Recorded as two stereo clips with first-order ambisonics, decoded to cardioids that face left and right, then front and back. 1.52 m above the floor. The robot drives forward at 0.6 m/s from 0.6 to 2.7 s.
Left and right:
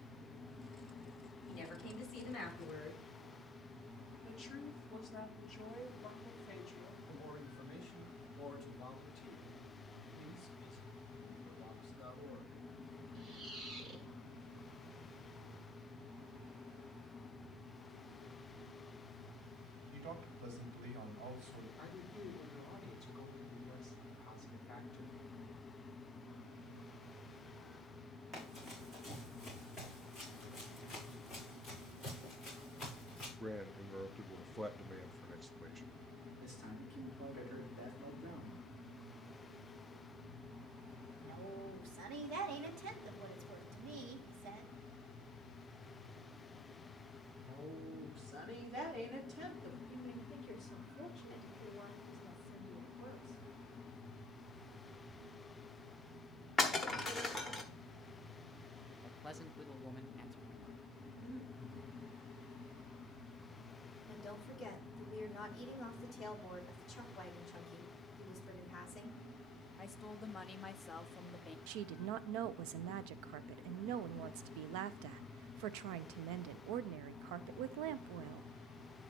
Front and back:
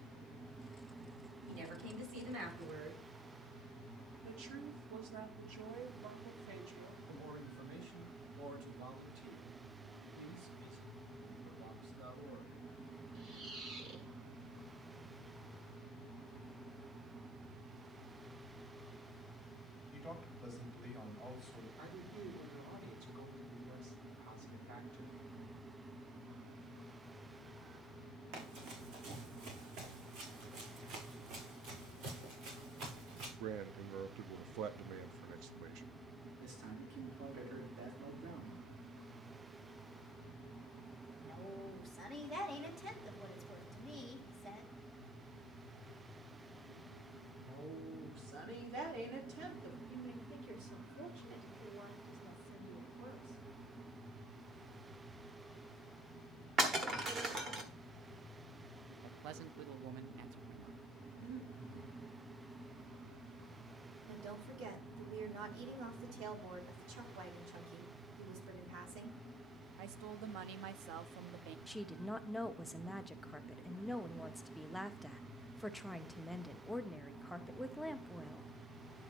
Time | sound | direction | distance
1.5 | a woman speaking | 145° left | 4 m
4.2 | a woman speaking | 175° left | 1.7 m
7.1 | a man speaking | 155° left | 3.5 m
13.1 | a squeak | 145° right | 1.7 m
19.9 | a man speaking | 105° right | 3 m
21.8 | a man speaking | straight behind | 4 m
28.3 | running footsteps | 170° right | 4 m
33.4 | a man speaking | 170° right | 0.6 m
36.4 | a man speaking | 155° right | 3 m
41.2 | a woman speaking | 110° right | 2 m
47.4 | a woman speaking | 155° right | 3.5 m
49.9 | a woman speaking | 175° left | 4 m
56.6 | breaking glass | 175° left | 1.3 m
59.0 | a man speaking | straight behind | 0.5 m
61.2 | breathing | 170° left | 5.5 m
64.1 | a woman speaking | 170° left | 2.0 m
69.8 | a woman speaking | 170° left | 0.6 m
71.7 | a woman speaking | 90° right | 0.5 m